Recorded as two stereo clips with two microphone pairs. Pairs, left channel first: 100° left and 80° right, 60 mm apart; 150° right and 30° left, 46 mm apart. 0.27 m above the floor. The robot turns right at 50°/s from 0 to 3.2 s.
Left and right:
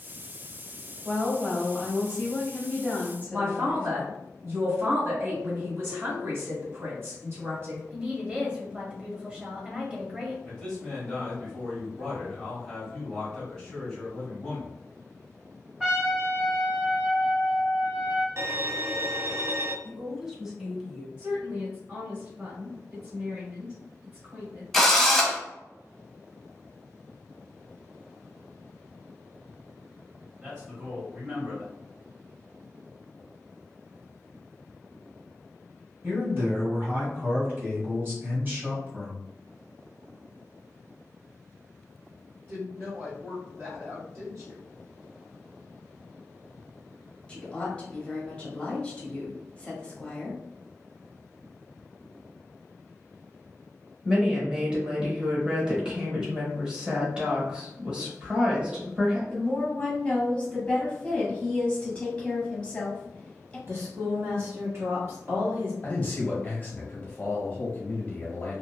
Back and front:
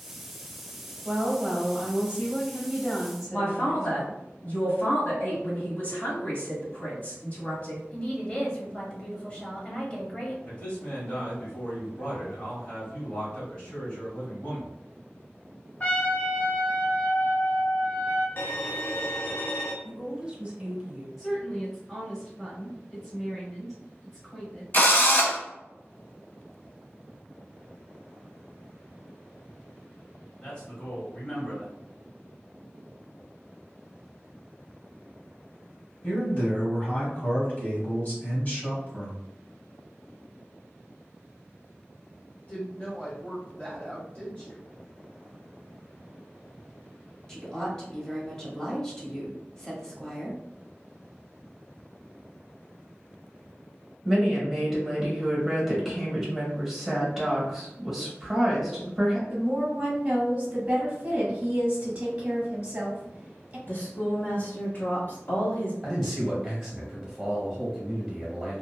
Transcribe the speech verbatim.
Well, well, I will see what can be done, said My the father, your father ate when he was hungry, said the prince, interrupting. Indeed it is, replied the beautiful shell, and I get a great... If this man dies before you brought it, I'll have you locked up as sure as you're a living woman. The oldest was eight years. Certainly its honest fun, its merriment, its quaintness... That's the goal. Remember that. Here and there were high carved gables and shop room. Didn't know I'd worked that out, did you? She ought to be very much obliged to you, said the squire. Many a maiden lady who had read that Cambridge men were sad dogs was surprised, perhaps. The more one knows, the better fitted he is to take care of himself. The schoolmaster drops all his... I didn't see what accident could befall a whole community at a land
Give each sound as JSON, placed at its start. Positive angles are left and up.
{"t": 1.1, "sound": "a woman speaking", "azimuth_deg": 15, "distance_m": 1.5}
{"t": 3.3, "sound": "a man speaking", "azimuth_deg": -105, "distance_m": 1.6}
{"t": 7.9, "sound": "a woman speaking", "azimuth_deg": -115, "distance_m": 0.9}
{"t": 10.4, "sound": "a man speaking", "azimuth_deg": 170, "distance_m": 1.5}
{"t": 15.8, "sound": "a trumpet", "azimuth_deg": -140, "distance_m": 1.0}
{"t": 18.4, "sound": "a violin", "azimuth_deg": -110, "distance_m": 0.5}
{"t": 19.9, "sound": "a woman speaking", "azimuth_deg": -15, "distance_m": 1.1}
{"t": 21.2, "sound": "a woman speaking", "azimuth_deg": -75, "distance_m": 1.1}
{"t": 24.7, "sound": "a drill", "azimuth_deg": -175, "distance_m": 0.6}
{"t": 30.4, "sound": "a man speaking", "azimuth_deg": -125, "distance_m": 1.4}
{"t": 36.0, "sound": "a man speaking", "azimuth_deg": -115, "distance_m": 1.4}
{"t": 42.5, "sound": "a woman speaking", "azimuth_deg": -105, "distance_m": 1.9}
{"t": 47.3, "sound": "a woman speaking", "azimuth_deg": 150, "distance_m": 0.9}
{"t": 54.0, "sound": "a woman speaking", "azimuth_deg": -55, "distance_m": 1.3}
{"t": 59.3, "sound": "a woman speaking", "azimuth_deg": 45, "distance_m": 1.0}
{"t": 63.7, "sound": "a woman speaking", "azimuth_deg": -115, "distance_m": 1.4}
{"t": 65.8, "sound": "a man speaking", "azimuth_deg": 130, "distance_m": 1.5}